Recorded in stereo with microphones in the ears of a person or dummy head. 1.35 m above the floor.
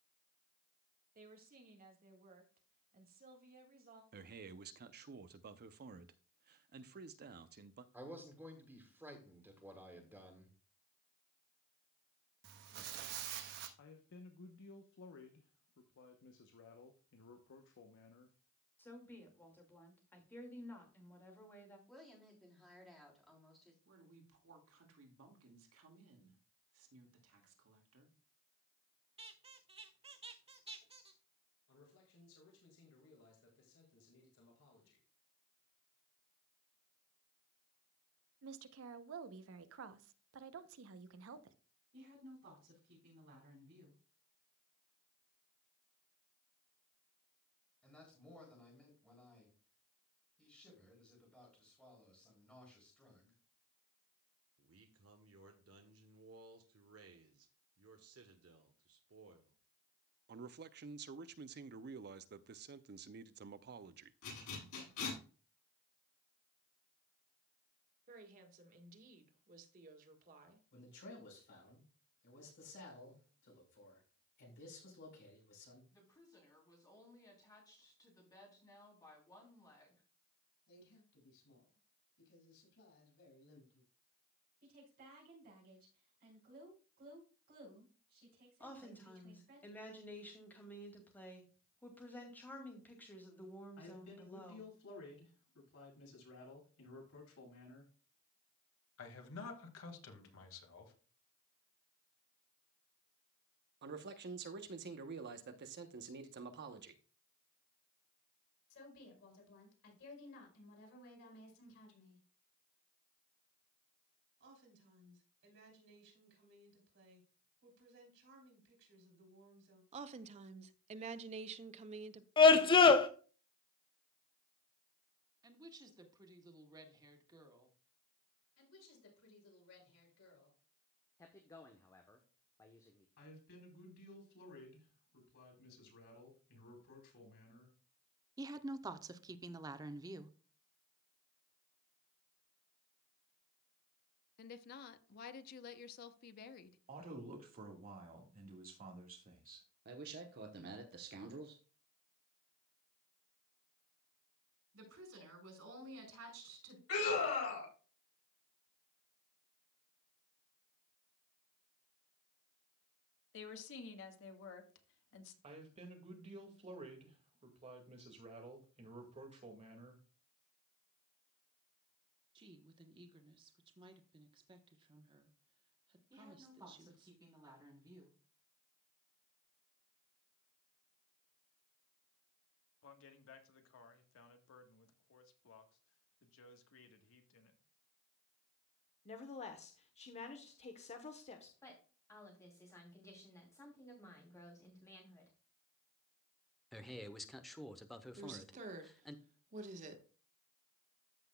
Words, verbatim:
They were singing as they worked, and Sylvia resolved... Her hair was cut short above her forehead, and frizzed out in... Bu- I wasn't going to be frightened at what I had done. I have been a good deal flurried, replied Missus Rattle in a reproachful manner. So be it, Walter Blunt. I fear thee not in whatever way that... William had been hired out almost his... Where do we poor country bumpkins come in? Sneered the tax collector. On reflection, Sir Richmond seemed to realize that this sentence needed some apology. Mister Kara will be very cross, but I don't see how you can help it. He had no thoughts of keeping the latter in view. And that's more than I meant when I... He shivered as if about to swallow some nauseous drug. We come your dungeon walls to raise, your citadel to spoil. On reflection, Sir Richmond seemed to realize that this sentence needed some apology. Very handsome indeed, was Theo's reply. When the trail was found, there was the saddle to look for, and this was located with some... The prisoner was only attached to the bed now by one leg. They'd have to be small, because the supply is very limited. She takes bag and baggage, and glue, glue, glue. She takes... Oftentimes, imagination coming into play would present charming pictures of the warm I zone below. I have been a good deal flurried, replied Missus Rattle in a reproachful manner. I have not accustomed myself. On reflection, Sir Richmond seemed to realize that this sentence needed some apology. So be it, Walter Blunt. I fear thee not in whatever way thou mayest encounter me. Oftentimes, imagination coming into play would present charming pictures of the warm zone. Oftentimes, imagination coming into... And which is the pretty little red-haired girl? And which is the pretty little red-haired girl? Kept it going, however, by using the... I have been a good deal flurried, replied Missus Rattle in a reproachful manner. He had no thoughts of keeping the latter in view. And if not, why did you let yourself be buried? Otto looked for a while into his father's face. I wish I'd caught them at it, the scoundrels. The prisoner was only attached to... They were singing as they worked, and... I have been a good deal flurried, replied Missus Rattle in a reproachful manner. She, with an eagerness which might have been expected from her, had he promised had no that she was keeping the latter in view. Upon getting back to the car, he found it burdened with the quartz blocks that Joe's greed had heaped in it. Nevertheless, she managed to take several steps. But all of this is on condition that something of mine grows into manhood. Her hair was cut short above her There's forehead. Third. And what is it?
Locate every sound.
1.1 s a woman speaking: 45° right (ahead or behind), 1.7 m
4.1 s a man speaking: 50° right (ahead or behind), 0.6 m
7.9 s a man speaking: 10° right (ahead or behind), 1.5 m
12.4 s crumpling: 55° right (ahead or behind), 1.1 m
13.8 s a man speaking: 65° left (ahead or behind), 0.9 m
18.8 s a woman speaking: 15° left (ahead or behind), 2 m
21.9 s a woman speaking: 5° left (ahead or behind), 3.5 m
23.9 s a woman speaking: 80° right, 2.0 m
29.2 s a squeak: 30° right (ahead or behind), 0.7 m
31.7 s a man speaking: 75° left (ahead or behind), 2 m
38.4 s a woman speaking: 70° right (ahead or behind), 0.8 m
41.9 s a woman speaking: 55° right (ahead or behind), 4.5 m
47.8 s a man speaking: 5° left (ahead or behind), 3.5 m
54.6 s a man speaking: 70° right (ahead or behind), 1.1 m
60.3 s a man speaking: 50° right (ahead or behind), 0.5 m
64.2 s a zipper: 80° left, 7.5 m
68.1 s a woman speaking: 45° right (ahead or behind), 1.6 m
70.7 s a man speaking: 65° left (ahead or behind), 4.5 m
75.9 s a woman speaking: 20° left (ahead or behind), 3.5 m
80.7 s a man speaking: 70° left (ahead or behind), 6.5 m
84.6 s a woman speaking: 55° right (ahead or behind), 5 m
88.6 s a woman speaking: 10° left (ahead or behind), 2.5 m
93.8 s a man speaking: 80° left, 7 m
99.0 s a man speaking: 75° left (ahead or behind), 2 m
103.8 s a man speaking: 55° right (ahead or behind), 1.0 m
108.7 s a woman speaking: 70° left (ahead or behind), 5.5 m
114.4 s a woman speaking: 70° right (ahead or behind), 3 m
119.9 s a woman speaking: 35° right (ahead or behind), 0.7 m
122.4 s a scream: 30° left (ahead or behind), 0.7 m
125.4 s a woman speaking: 20° right (ahead or behind), 1.4 m
128.6 s a woman speaking: 85° left, 6.5 m
131.2 s a man speaking: 15° left (ahead or behind), 0.9 m
133.2 s a man speaking: 60° left (ahead or behind), 5 m
138.4 s a woman speaking: 15° right (ahead or behind), 0.7 m
144.4 s a woman speaking: 55° left (ahead or behind), 0.8 m
146.9 s a man speaking: 40° right (ahead or behind), 1.7 m
149.8 s a man speaking: 55° right (ahead or behind), 1.0 m
154.7 s a woman speaking: 85° right, 5 m
156.9 s a scream: 80° left, 4 m
163.3 s a woman speaking: 70° left (ahead or behind), 1.6 m
165.4 s a man speaking: 35° right (ahead or behind), 2 m
172.3 s a woman speaking: 30° right (ahead or behind), 1.0 m
176.1 s a woman speaking: 20° right (ahead or behind), 3.5 m
182.8 s a man speaking: 75° left (ahead or behind), 1.4 m
189.1 s a woman speaking: 35° left (ahead or behind), 1.0 m
191.6 s a woman speaking: 20° left (ahead or behind), 3 m
196.7 s a man speaking: 5° left (ahead or behind), 0.7 m
198.2 s a woman speaking: 45° right (ahead or behind), 1.4 m